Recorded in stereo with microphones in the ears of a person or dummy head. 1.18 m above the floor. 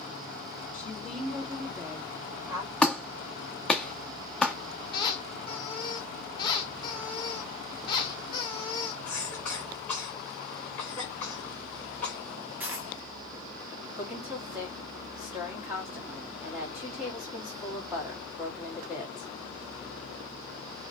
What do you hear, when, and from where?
0.7 s a woman speaking: 10° left (ahead or behind), 1.9 m; by 2.7 s 25° right (ahead or behind), 1.8 m
2.8 s a clap: 5° left (ahead or behind), 1.3 m
4.9 s a squeak: 25° left (ahead or behind), 1.2 m
9.1 s a cough: 10° left (ahead or behind), 2.5 m
12.6 s a dropped coin: 5° right (ahead or behind), 0.6 m
13.9 s a woman speaking: 5° right (ahead or behind), 2.5 m